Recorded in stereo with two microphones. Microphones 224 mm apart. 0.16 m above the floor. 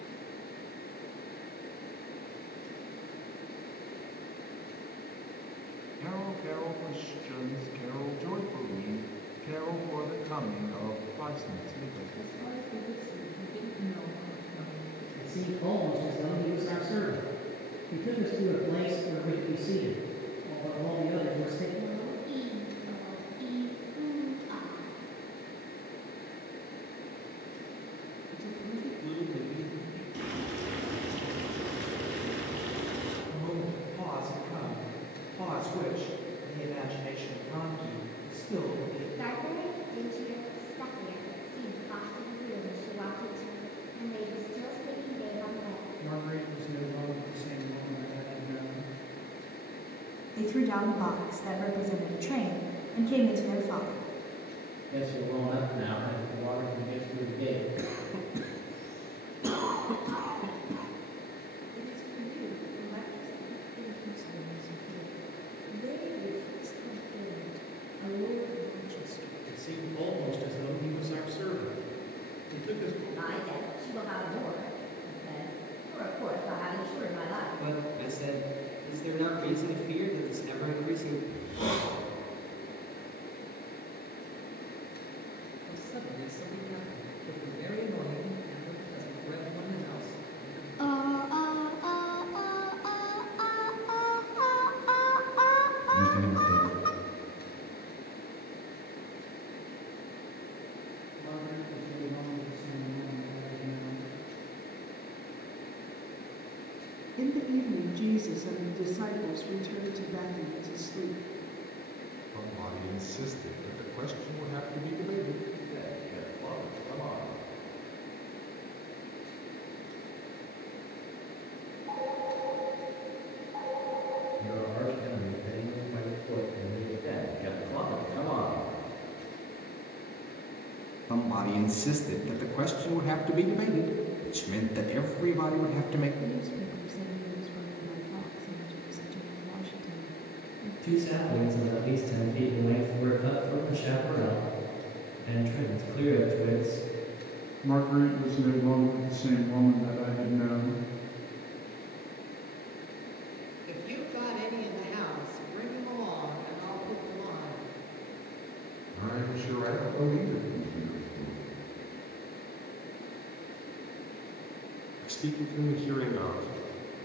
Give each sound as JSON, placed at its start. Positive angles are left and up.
{"t": 6.0, "sound": "a man speaking", "side_deg": -5, "distance_m": 1.1}
{"t": 12.2, "sound": "a woman speaking", "side_deg": 20, "distance_m": 2.5}
{"t": 15.2, "sound": "a man speaking", "side_deg": 50, "distance_m": 2.5}
{"t": 21.8, "sound": "a woman speaking", "side_deg": -50, "distance_m": 3.5}
{"t": 28.3, "sound": "a man speaking", "side_deg": 30, "distance_m": 1.2}
{"t": 30.1, "sound": "boiling", "side_deg": -50, "distance_m": 1.9}
{"t": 33.3, "sound": "a man speaking", "side_deg": 10, "distance_m": 3.0}
{"t": 39.2, "sound": "a woman speaking", "side_deg": 10, "distance_m": 3.0}
{"t": 46.0, "sound": "a man speaking", "side_deg": 55, "distance_m": 2.0}
{"t": 50.4, "sound": "a woman speaking", "side_deg": 10, "distance_m": 1.6}
{"t": 54.9, "sound": "a man speaking", "side_deg": -50, "distance_m": 3.0}
{"t": 57.8, "sound": "a cough", "side_deg": -10, "distance_m": 1.3}
{"t": 61.8, "sound": "a woman speaking", "side_deg": -20, "distance_m": 3.0}
{"t": 63.8, "sound": "a woman speaking", "side_deg": -40, "distance_m": 1.4}
{"t": 69.5, "sound": "a man speaking", "side_deg": 60, "distance_m": 2.5}
{"t": 73.0, "sound": "a woman speaking", "side_deg": 5, "distance_m": 2.0}
{"t": 77.6, "sound": "a man speaking", "side_deg": -35, "distance_m": 1.7}
{"t": 81.3, "sound": "a hiss", "side_deg": 65, "distance_m": 2.5}
{"t": 85.7, "sound": "a man speaking", "side_deg": 45, "distance_m": 1.8}
{"t": 90.8, "sound": "singing", "side_deg": 25, "distance_m": 0.5}
{"t": 95.9, "sound": "a man speaking", "side_deg": -30, "distance_m": 1.9}
{"t": 101.2, "sound": "a man speaking", "side_deg": 60, "distance_m": 3.0}
{"t": 107.2, "sound": "a woman speaking", "side_deg": -20, "distance_m": 1.3}
{"t": 112.3, "sound": "a man speaking", "side_deg": -25, "distance_m": 1.3}
{"t": 115.7, "sound": "a man speaking", "side_deg": 40, "distance_m": 2.5}
{"t": 121.9, "sound": "a phone ringing", "side_deg": -25, "distance_m": 1.9}
{"t": 124.4, "sound": "a man speaking", "side_deg": 55, "distance_m": 2.5}
{"t": 127.0, "sound": "a man speaking", "side_deg": 50, "distance_m": 3.5}
{"t": 131.1, "sound": "a man speaking", "side_deg": 25, "distance_m": 1.1}
{"t": 136.2, "sound": "a woman speaking", "side_deg": -5, "distance_m": 1.1}
{"t": 140.8, "sound": "a man speaking", "side_deg": 65, "distance_m": 3.5}
{"t": 147.6, "sound": "a man speaking", "side_deg": 15, "distance_m": 1.3}
{"t": 153.7, "sound": "a woman speaking", "side_deg": -40, "distance_m": 1.4}
{"t": 158.9, "sound": "a man speaking", "side_deg": -45, "distance_m": 1.9}
{"t": 160.5, "sound": "a man speaking", "side_deg": 65, "distance_m": 3.5}
{"t": 165.0, "sound": "a man speaking", "side_deg": 25, "distance_m": 1.2}